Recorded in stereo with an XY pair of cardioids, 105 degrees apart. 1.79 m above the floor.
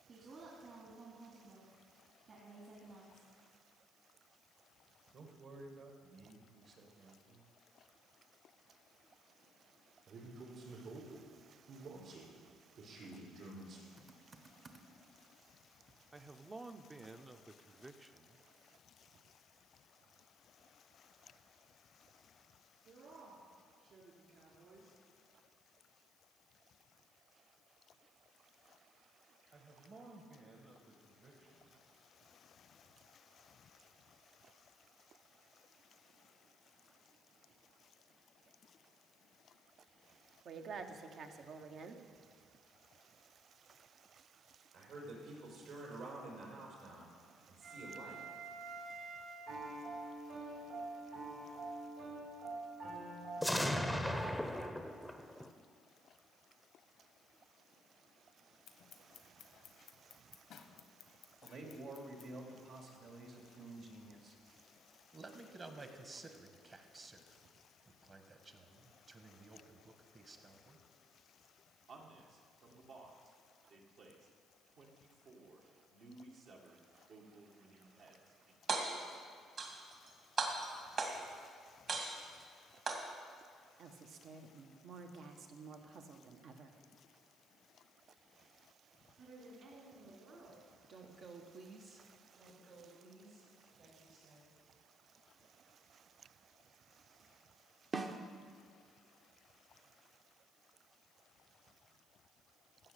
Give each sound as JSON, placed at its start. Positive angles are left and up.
{"t": 0.1, "sound": "a woman speaking", "azimuth_deg": -50, "distance_m": 2.5}
{"t": 5.1, "sound": "a man speaking", "azimuth_deg": -55, "distance_m": 2.5}
{"t": 10.1, "sound": "a man speaking", "azimuth_deg": -55, "distance_m": 5.5}
{"t": 14.0, "sound": "typing on a keyboard", "azimuth_deg": -30, "distance_m": 1.1}
{"t": 16.1, "sound": "a man speaking", "azimuth_deg": -20, "distance_m": 0.8}
{"t": 22.9, "sound": "a woman speaking", "azimuth_deg": -55, "distance_m": 4.5}
{"t": 29.5, "sound": "a man speaking", "azimuth_deg": -45, "distance_m": 1.7}
{"t": 40.5, "sound": "a woman speaking", "azimuth_deg": -55, "distance_m": 1.2}
{"t": 44.7, "sound": "a man speaking", "azimuth_deg": -70, "distance_m": 5.0}
{"t": 47.6, "sound": "a flute", "azimuth_deg": -60, "distance_m": 3.5}
{"t": 49.5, "sound": "a piano", "azimuth_deg": -65, "distance_m": 3.5}
{"t": 53.4, "sound": "an explosion", "azimuth_deg": 0, "distance_m": 0.8}
{"t": 58.7, "sound": "scissors", "azimuth_deg": 70, "distance_m": 1.1}
{"t": 61.4, "sound": "a man speaking", "azimuth_deg": -55, "distance_m": 3.0}
{"t": 65.1, "sound": "a man speaking", "azimuth_deg": -35, "distance_m": 1.5}
{"t": 71.9, "sound": "a man speaking", "azimuth_deg": -65, "distance_m": 2.0}
{"t": 78.7, "sound": "hammering", "azimuth_deg": -50, "distance_m": 2.5}
{"t": 83.8, "sound": "a woman speaking", "azimuth_deg": -65, "distance_m": 1.3}
{"t": 89.2, "sound": "a woman speaking", "azimuth_deg": -55, "distance_m": 4.5}
{"t": 90.9, "sound": "a woman speaking", "azimuth_deg": -65, "distance_m": 1.2}
{"t": 92.3, "sound": "a woman speaking", "azimuth_deg": -70, "distance_m": 6.0}
{"t": 97.9, "sound": "a snare drum", "azimuth_deg": -35, "distance_m": 1.0}